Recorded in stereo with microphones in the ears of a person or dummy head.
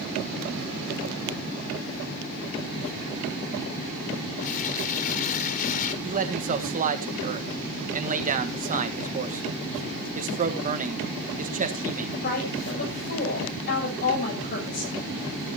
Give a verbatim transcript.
He let himself slide to the earth and lay down beside his horse, his throat burning, his chest heaving. Right, the fool, out of all my purpose.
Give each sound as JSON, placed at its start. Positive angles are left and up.
{"t": 4.4, "sound": "crumpling", "side_deg": 45, "distance_m": 1.1}
{"t": 6.0, "sound": "a man speaking", "side_deg": -40, "distance_m": 1.4}
{"t": 12.2, "sound": "a woman speaking", "side_deg": 50, "distance_m": 8.0}